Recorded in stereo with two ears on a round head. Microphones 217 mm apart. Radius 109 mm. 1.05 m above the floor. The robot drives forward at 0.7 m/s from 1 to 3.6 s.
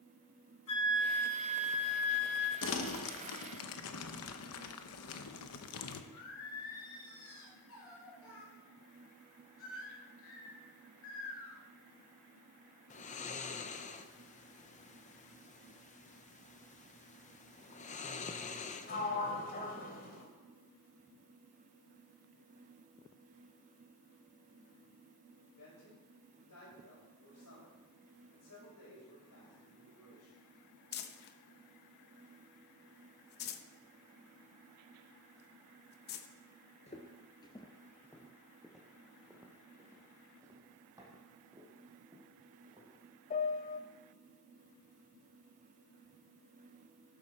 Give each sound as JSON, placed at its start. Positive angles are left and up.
{"t": 0.7, "sound": "a flute", "side_deg": 55, "distance_m": 2.0}
{"t": 2.6, "sound": "crumpling", "side_deg": 50, "distance_m": 1.1}
{"t": 6.1, "sound": "singing", "side_deg": 65, "distance_m": 3.5}
{"t": 12.9, "sound": "snoring", "side_deg": 30, "distance_m": 0.7}
{"t": 18.9, "sound": "a sliding door", "side_deg": 35, "distance_m": 1.9}
{"t": 25.5, "sound": "a man speaking", "side_deg": 75, "distance_m": 6.5}
{"t": 30.9, "sound": "crumpling", "side_deg": 40, "distance_m": 0.8}
{"t": 36.9, "sound": "footsteps", "side_deg": 30, "distance_m": 1.2}
{"t": 43.3, "sound": "a piano", "side_deg": 35, "distance_m": 0.8}